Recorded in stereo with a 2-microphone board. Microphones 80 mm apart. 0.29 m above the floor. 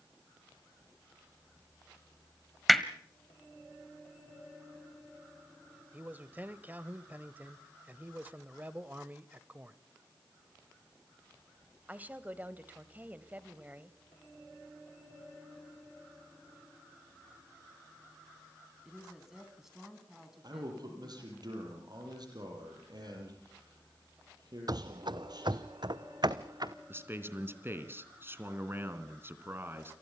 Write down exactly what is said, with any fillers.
He was Lieutenant Calhoun Pennington, and he was from the rebel army at Corinth. I shall go down to Torquay in February. It is as if the storm clouds are... I will put Mister Durham on his guard, and here's some books. The statesman's face swung around in surprise.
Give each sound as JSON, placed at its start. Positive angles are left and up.
{"t": 2.7, "sound": "hammering", "side_deg": 0, "distance_m": 1.4}
{"t": 5.9, "sound": "a man speaking", "side_deg": -20, "distance_m": 0.9}
{"t": 11.9, "sound": "a woman speaking", "side_deg": -20, "distance_m": 1.3}
{"t": 18.9, "sound": "a woman speaking", "side_deg": -5, "distance_m": 3.0}
{"t": 20.4, "sound": "a man speaking", "side_deg": -60, "distance_m": 8.0}
{"t": 24.7, "sound": "running footsteps", "side_deg": -50, "distance_m": 0.5}
{"t": 26.9, "sound": "a man speaking", "side_deg": -30, "distance_m": 2.5}